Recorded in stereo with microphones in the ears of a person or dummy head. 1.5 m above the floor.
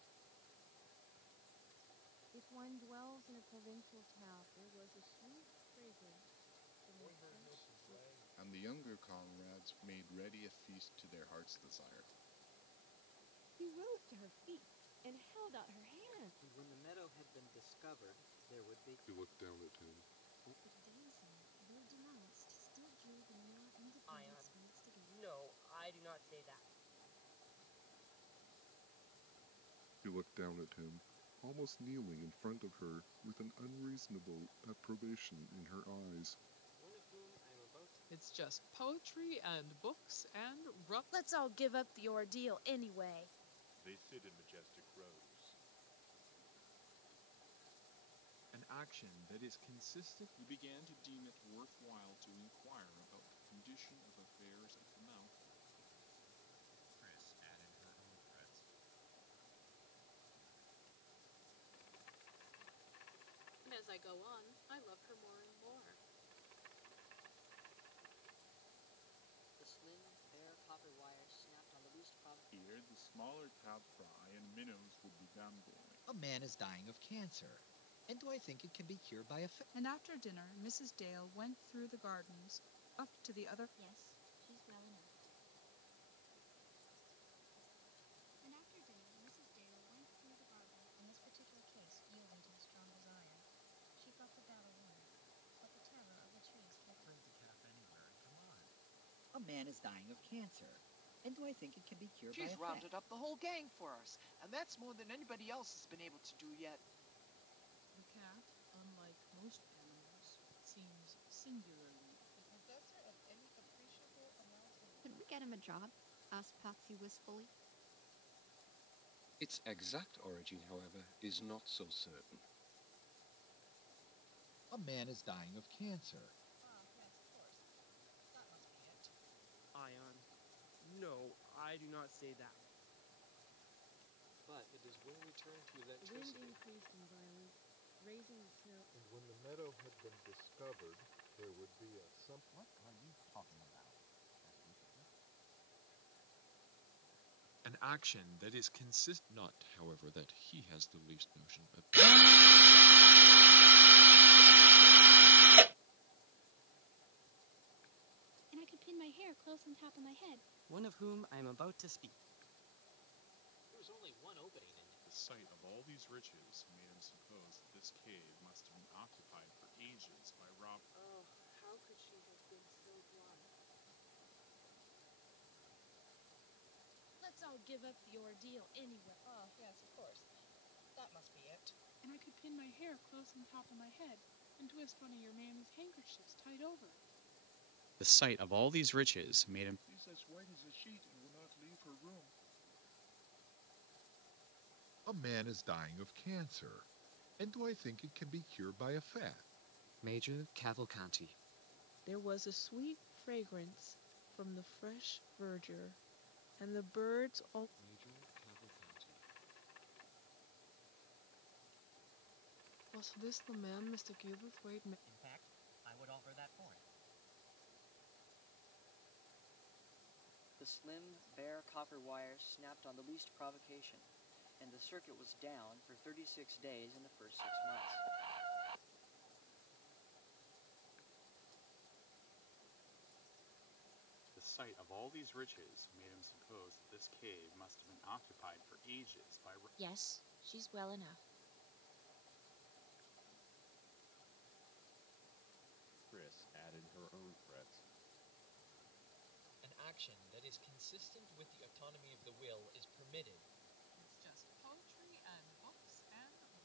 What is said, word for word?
If one dwells in a provincial town, there was a sweet fragrance from the scent. And the younger comrades made ready a feast to their heart's desire. He rose to her feet and held out her hand. And when the meadow had been discovered, there would be... He looked down at him. But the damsel, though denounced, still drew the more independent spirits together. No, I do not say that. He looked down at him, almost kneeling in front of her, with an unreasonable approbation in her eyes. It's just poetry and books and rough. Let's all give up the ordeal anyway. They sit in majestic rows. An action that is consistent. He began to deem it worthwhile to inquire about the condition of affairs at the mouth. Chris added her own threats. And as I go on, I love her more and more. The slim, bare copper wire snapped on the loose prop. Here, the smaller tab fry and minnows would be gamboling. A man is dying of cancer. And do I think it can be cured by a fi- And after dinner, Missus Dale went through the gardens, up to the other... Yes, she's well enough. And after dinner, Missus Dale went through the gardens. In this particular case, yielding to a strong desire, she thought the battle won, but the terror of the trees kept... Bring the calf anywhere and come on. A man is dying of cancer. And do I think it can be cured She's by a She's rounded up the whole gang for us, and that's more than anybody else has been able to do yet. The cat, unlike most animals, seems singularly the possessor of any appreciable amount of... Could we get him a job? Asked Patsy wistfully. Its exact origin, however, is not so certain. A man is dying of cancer. Ah, yes, of course. That must be it. Ion. No, I do not say that. But it is when we turn to electricity... The wind increased in violence, raising the snow. And when the meadow had been discovered, there would be a some... What are you talking about? An action that is consistent, not, however, that he has the least notion of... And I could pin my hair close on top of my head. One of whom I am about to speak. There was only one opening in it. The sight of all these riches made him suppose that this cave must have been occupied for ages by Rob. Oh, how could she have been so blind? Let's all give up the ordeal anyway. Ah, yes, of course. That must be it. And I could pin my hair close on top of my head and twist one of your mammo's handkerchiefs tight over it. The sight of all these riches made him... She's as white as a sheet and will not leave her room. A man is dying of cancer. And do I think it can be cured by a fat? Major Cavalcanti. There was a sweet fragrance from the fresh verdure, and the birds all... Major Cavalcanti. Was this the man Mister Gilverthwaite met? In fact, I would offer that for it. The slim, bare copper wire snapped on the least provocation, and the circuit was down for thirty-six days in the first six months. The sight of all these riches made him suppose that this cave must have been occupied for ages by... Yes, she's well enough. Chris added her own threats. An action that is consistent with the autonomy of the will is permitted. It's just poetry and books and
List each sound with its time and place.
2.3 s a woman speaking: 15° right (ahead or behind)
4.5 s a woman speaking: 5° right (ahead or behind)
7.0 s a man speaking: 40° left (ahead or behind)
8.4 s a man speaking: 55° left (ahead or behind)
13.6 s a woman speaking: 35° right (ahead or behind)
16.4 s a man speaking: 60° left (ahead or behind)
19.1 s a man speaking: 60° left (ahead or behind)
20.6 s a woman speaking: 85° right
24.1 s a man speaking: 5° left (ahead or behind)
30.0 s a man speaking: 50° right (ahead or behind)
36.8 s a man speaking: 5° right (ahead or behind)
38.1 s a woman speaking: 70° left (ahead or behind)
41.1 s a woman speaking: 75° left (ahead or behind)
43.8 s a man speaking: 5° right (ahead or behind)
48.5 s a man speaking: 75° right (ahead or behind)
50.4 s a man speaking: 60° left (ahead or behind)
57.0 s a man speaking: 60° right (ahead or behind)
63.6 s a woman speaking: 70° left (ahead or behind)
69.6 s a man speaking: 35° left (ahead or behind)
72.5 s a man speaking: 50° left (ahead or behind)
76.1 s a man speaking: 60° left (ahead or behind)
79.7 s a woman speaking: 75° left (ahead or behind)
83.8 s a woman speaking: 55° right (ahead or behind)
88.4 s a woman speaking: 40° right (ahead or behind)
91.0 s a woman speaking: 60° right (ahead or behind)
97.0 s a man speaking: 90° right
99.3 s a man speaking: 40° right (ahead or behind)
102.3 s a woman speaking: centre (ahead or behind)
107.9 s a woman speaking: 70° right (ahead or behind)
112.4 s a woman speaking: 45° left (ahead or behind)
115.0 s a woman speaking: 40° right (ahead or behind)
119.4 s a man speaking: centre (ahead or behind)
124.7 s a man speaking: 25° left (ahead or behind)
126.6 s a woman speaking: 65° right (ahead or behind)
129.7 s a man speaking: 65° left (ahead or behind)
134.5 s a man speaking: 25° right (ahead or behind)
136.0 s a woman speaking: 15° right (ahead or behind)
138.9 s a man speaking: 15° right (ahead or behind)
142.5 s a man speaking: 10° left (ahead or behind)
147.6 s a man speaking: 80° right
149.3 s a man speaking: 65° right (ahead or behind)
151.9 s a drill: 10° right (ahead or behind)
158.5 s a woman speaking: 35° right (ahead or behind)
160.7 s a man speaking: 80° right
163.7 s a man speaking: 25° left (ahead or behind)
165.1 s a man speaking: 70° left (ahead or behind)
170.9 s a woman speaking: 55° left (ahead or behind)
177.2 s a woman speaking: 60° left (ahead or behind)
179.2 s a woman speaking: 35° left (ahead or behind)
182.0 s a woman speaking: 55° left (ahead or behind)
188.0 s a man speaking: 55° right (ahead or behind)
189.9 s a man speaking: 10° left (ahead or behind)
195.1 s a man speaking: 50° right (ahead or behind)
200.0 s a man speaking: 85° right
202.1 s a woman speaking: 60° left (ahead or behind)
207.8 s a man speaking: 30° left (ahead or behind)
212.9 s a woman speaking: 60° left (ahead or behind)
215.1 s a man speaking: 45° right (ahead or behind)
220.6 s a man speaking: 15° left (ahead or behind)
227.4 s a scream: 30° right (ahead or behind)
234.4 s a man speaking: 15° left (ahead or behind)
239.8 s a woman speaking: 20° right (ahead or behind)
246.1 s a man speaking: 15° left (ahead or behind)
249.6 s a man speaking: 35° right (ahead or behind)
254.0 s a woman speaking: 75° right (ahead or behind)